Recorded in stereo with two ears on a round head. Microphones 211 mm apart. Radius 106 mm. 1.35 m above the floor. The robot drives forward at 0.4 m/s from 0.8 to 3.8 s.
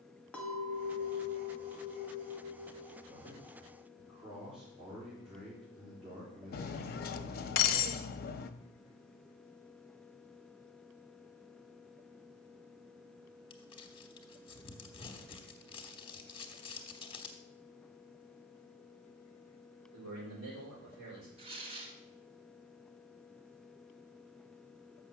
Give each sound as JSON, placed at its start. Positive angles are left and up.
{"t": 0.3, "sound": "a clink", "side_deg": 5, "distance_m": 1.5}
{"t": 3.1, "sound": "a man speaking", "side_deg": -25, "distance_m": 3.5}
{"t": 6.5, "sound": "cutlery clinking", "side_deg": 40, "distance_m": 0.7}
{"t": 13.5, "sound": "crumpling", "side_deg": 25, "distance_m": 1.0}
{"t": 19.9, "sound": "a man speaking", "side_deg": -45, "distance_m": 5.0}
{"t": 21.4, "sound": "tearing paper", "side_deg": -25, "distance_m": 1.6}